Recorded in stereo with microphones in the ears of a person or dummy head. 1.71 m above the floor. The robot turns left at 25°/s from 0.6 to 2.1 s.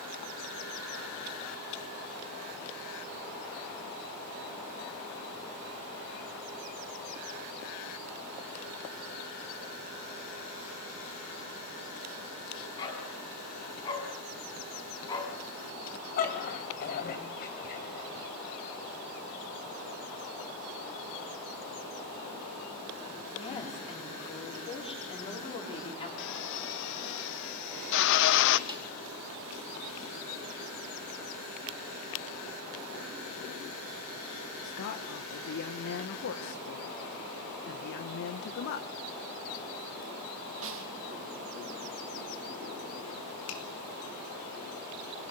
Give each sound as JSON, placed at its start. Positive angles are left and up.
{"t": 12.8, "sound": "a dog barking", "side_deg": 25, "distance_m": 5.0}
{"t": 16.1, "sound": "a dog barking", "side_deg": 40, "distance_m": 2.0}
{"t": 23.3, "sound": "a woman speaking", "side_deg": 30, "distance_m": 5.5}
{"t": 26.2, "sound": "a drill", "side_deg": 60, "distance_m": 0.8}
{"t": 28.7, "sound": "a snare drum", "side_deg": -25, "distance_m": 1.7}
{"t": 34.6, "sound": "a woman speaking", "side_deg": 60, "distance_m": 1.3}
{"t": 40.6, "sound": "a snare drum", "side_deg": -70, "distance_m": 3.0}
{"t": 43.5, "sound": "a finger snap", "side_deg": 75, "distance_m": 2.5}